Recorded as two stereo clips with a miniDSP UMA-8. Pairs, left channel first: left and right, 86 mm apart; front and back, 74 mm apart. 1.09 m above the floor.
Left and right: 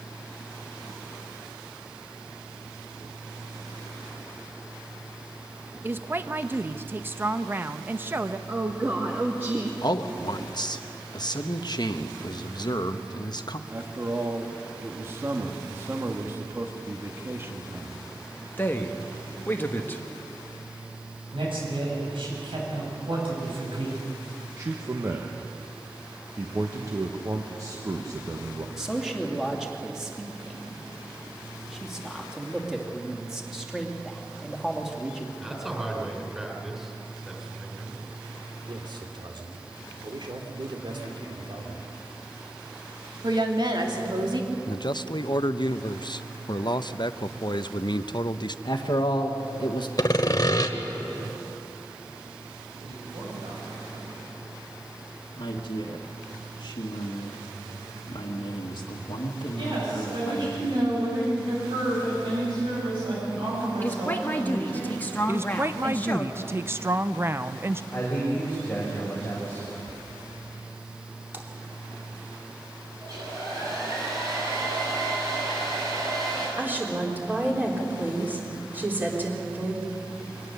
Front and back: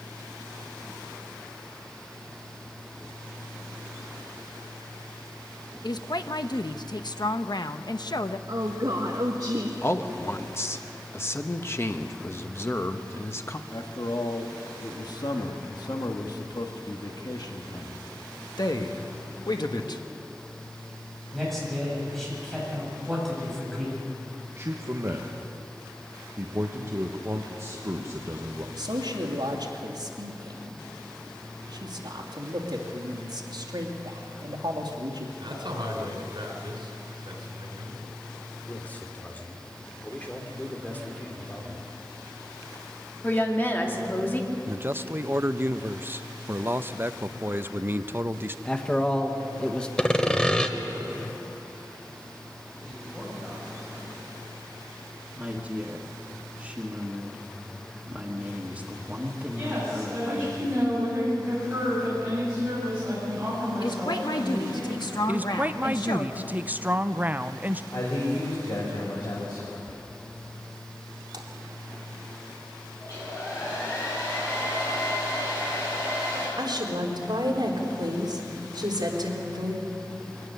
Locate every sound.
5.8 s a woman speaking: 25° right, 0.8 m
8.5 s a woman speaking: 150° right, 1.5 m
9.8 s a man speaking: 55° left, 1.0 m
13.7 s a man speaking: 30° right, 1.4 m
18.6 s a man speaking: 25° left, 1.4 m
21.3 s a man speaking: 85° right, 8.5 m
24.6 s a man speaking: 135° right, 1.2 m
28.8 s a man speaking: 175° right, 2.5 m
35.4 s a man speaking: 175° right, 4.5 m
38.7 s a man speaking: 70° right, 3 m
43.2 s a woman speaking: 65° right, 2.5 m
44.7 s a man speaking: 120° left, 0.6 m
48.6 s a man speaking: 80° left, 1.5 m
50.0 s sawing: 75° left, 1.1 m
52.8 s a man speaking: 95° right, 7 m
55.4 s a woman speaking: 105° left, 1.5 m
59.5 s a woman speaking: 105° right, 7.5 m
63.8 s a woman speaking: 20° left, 1.6 m
65.3 s a woman speaking: 130° right, 0.6 m
67.9 s a man speaking: 20° left, 5 m
69.9 s whispering: 35° right, 3.5 m
71.3 s a splash: 155° right, 2 m
73.0 s a hair dryer: 45° right, 9.5 m
76.6 s a woman speaking: 155° right, 3.5 m